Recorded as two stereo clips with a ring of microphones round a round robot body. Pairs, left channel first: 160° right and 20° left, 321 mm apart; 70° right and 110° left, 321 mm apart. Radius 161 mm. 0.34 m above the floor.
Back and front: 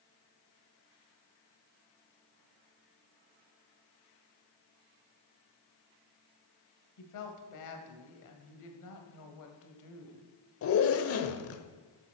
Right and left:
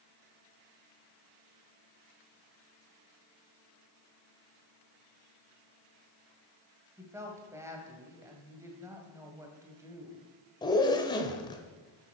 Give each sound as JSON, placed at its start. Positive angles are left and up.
{"t": 7.0, "sound": "a woman speaking", "azimuth_deg": -170, "distance_m": 1.7}
{"t": 10.6, "sound": "a zipper", "azimuth_deg": -140, "distance_m": 0.9}